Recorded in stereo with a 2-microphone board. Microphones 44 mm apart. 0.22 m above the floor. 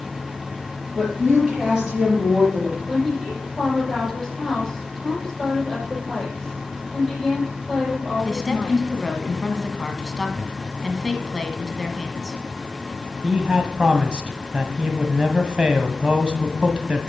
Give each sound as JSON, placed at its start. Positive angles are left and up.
{"t": 0.9, "sound": "a woman speaking", "side_deg": -15, "distance_m": 6.5}
{"t": 2.9, "sound": "a woman speaking", "side_deg": 0, "distance_m": 6.5}
{"t": 8.2, "sound": "a woman speaking", "side_deg": 10, "distance_m": 1.5}
{"t": 13.2, "sound": "a man speaking", "side_deg": -20, "distance_m": 1.4}